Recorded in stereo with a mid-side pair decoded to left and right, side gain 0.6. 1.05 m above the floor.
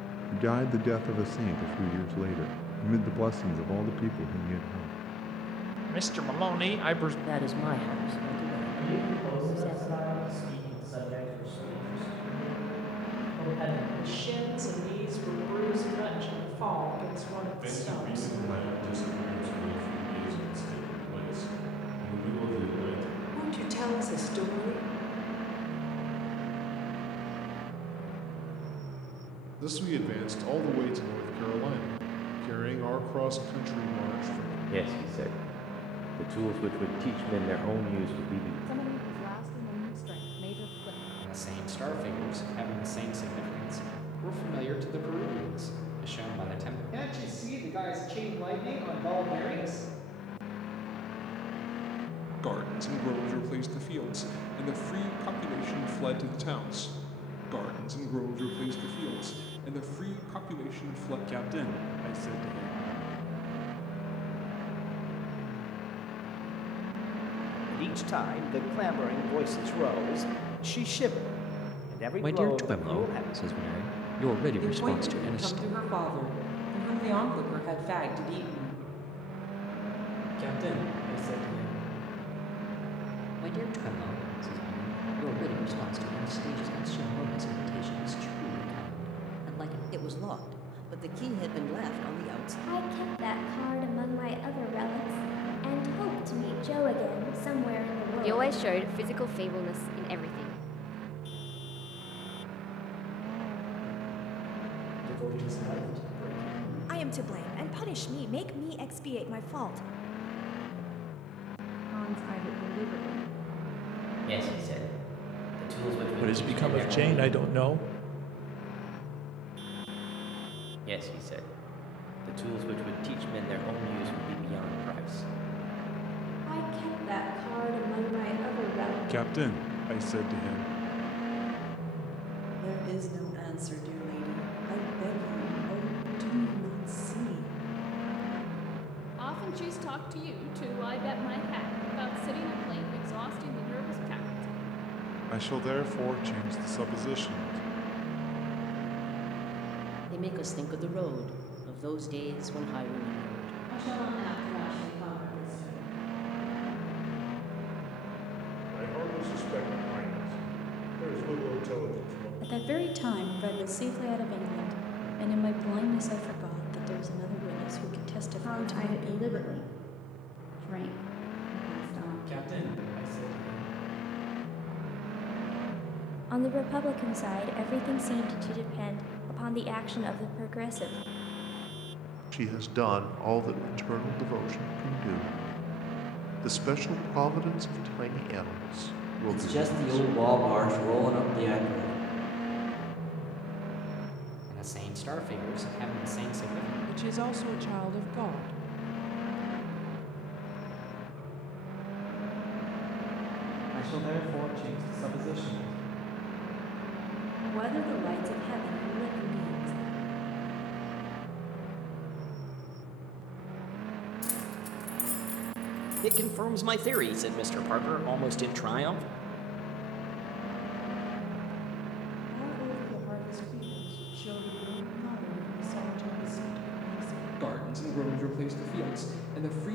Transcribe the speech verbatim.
He died the death of a saint a few years later, amid the blessings of all the people whom he had helped. Mister Maloney, I pres- That is my house. Do you propose to set aside to speak on the subject for strangers? Oh heaven, the shins and knees were bruised much in the fall against one of the stones. Thank you, recent land disappearance of a few years in its taking place. In the middle of the Atlantic. Won't you tell us a story? Thus we advanced all the way to North Carolina, carrying our cross-country march from... Yes, he said. The tools which would teach men their own use would be... Somebody with last and only strength, Major Flip. The same star figures, having the same significance, were familiar to the Peruvians, as shown by the temple. Can't you see the guy's chain lightning on ball bearings? Gardens and groves replaced the fields, and the free population fled to the towns. Gardens and groves replaced the fields, and the free population fled. Captain, I said to him. And each time the clamoring voices rose, she shivered, and every My dear Twemlow, says Mary, your ready the response to Ennis. Come to her father, and whom the onlooker had fagged and eaten. Captain, I said to him. My dear Twemlow, says Mary, your ready response to Anastasia's and Sir Mona's invitation is truly kind. And like an, it was locked, but the key had been left on the outside. I kept that card among my other relics, and hoped to meet Joe again somewhere in the world. He always showed physical feebleness in everything. Devoted his life to the breaking. I am to blame, and punish me. Make me expiate my fault. Hans eyed it deliberately. Yes, he said. The tools which what has become of Jane, I don't know. Yes, he said. The tools which would teach men their own use would be beyond price. I kept that card among my other relics. Captain, I said to him. There is no answer, dear lady. I beg you, oh, do you not see? Often she's talked to you, too, I bet my hat, about sitting up late and exhausting the nervous faculty. I shall therefore change the supposition. They make us think of the road, of those days when highwaymen rode. I shall not act rashly, Father, this time. I hardly suspect kindness. There is little intelligence. At that very time, Fred was safely out of England, and in my blindness I forgot that there was another witness who could testify to my it deliberately. Drank. Passed on. Captain, I said. On the Republican side, everything seemed to depend upon the action of the progressive. She has done all that maternal devotion can do. The special providence of tiny animals will It's just the old Wabash rolling up the anchor. And the same star figures having the same significance. Which is also a child of God. I shall therefore change the supposition. Whether the lights of heaven are lit beams. It confirms my theory, said Mister Parker, almost in triumph. All over the harvest fields showed a growing color in the solitary seat. Gardens and groves replaced the fields, and the free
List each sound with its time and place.
0.3 s a man speaking: 10° left, 0.5 m
5.9 s a man speaking: 10° right, 0.9 m
7.2 s a woman speaking: 35° left, 1.4 m
8.8 s a man speaking: 30° right, 6 m
13.9 s a woman speaking: 65° right, 4 m
17.6 s a man speaking: 50° right, 6 m
23.4 s a woman speaking: 40° left, 3.5 m
29.6 s a man speaking: 60° right, 1.3 m
34.7 s a man speaking: 20° right, 1.0 m
38.7 s a woman speaking: 60° left, 0.7 m
41.2 s a man speaking: 25° right, 3 m
46.9 s a woman speaking: 10° right, 3.5 m
52.4 s a man speaking: 40° left, 1.5 m
57.5 s a man speaking: straight ahead, 1.5 m
61.3 s a man speaking: 15° right, 1.7 m
67.7 s a man speaking: 50° left, 1.1 m
72.2 s a man speaking: straight ahead, 0.8 m
74.6 s a woman speaking: 40° right, 2.5 m
80.4 s a man speaking: 10° right, 5 m
83.4 s a man speaking: 10° left, 2.5 m
89.9 s a woman speaking: 50° right, 1.2 m
92.7 s a woman speaking: 65° left, 2 m
98.2 s a woman speaking: 25° left, 0.5 m
105.0 s a man speaking: 25° right, 6 m
106.9 s a woman speaking: 35° left, 1.1 m
111.9 s a woman speaking: 5° left, 1.2 m
114.3 s a man speaking: 25° right, 5 m
116.2 s a man speaking: 70° right, 0.5 m
120.9 s a man speaking: 45° right, 1.6 m
126.5 s a woman speaking: 30° right, 4.5 m
129.1 s a man speaking: 20° left, 0.7 m
132.6 s a woman speaking: 45° right, 2.5 m
139.2 s a woman speaking: 10° left, 2 m
145.3 s a man speaking: straight ahead, 0.9 m
150.1 s a woman speaking: 15° right, 1.6 m
153.7 s a woman speaking: 40° right, 3 m
158.7 s a man speaking: 10° right, 5 m
162.4 s a woman speaking: 45° left, 1.7 m
168.4 s a woman speaking: 25° left, 1.5 m
172.3 s a man speaking: 60° right, 5.5 m
176.3 s a woman speaking: 15° left, 1.3 m
182.3 s a man speaking: 60° right, 0.8 m
189.3 s a man speaking: 15° right, 4 m
194.5 s a man speaking: 10° right, 2.5 m
196.9 s a woman speaking: 70° right, 0.6 m
203.7 s a man speaking: 35° right, 1.8 m
207.5 s a woman speaking: 30° right, 3 m
214.2 s keys jangling: 10° left, 3 m
216.0 s a man speaking: 70° right, 0.8 m
222.3 s a woman speaking: 65° left, 2.5 m
227.4 s a man speaking: straight ahead, 1.7 m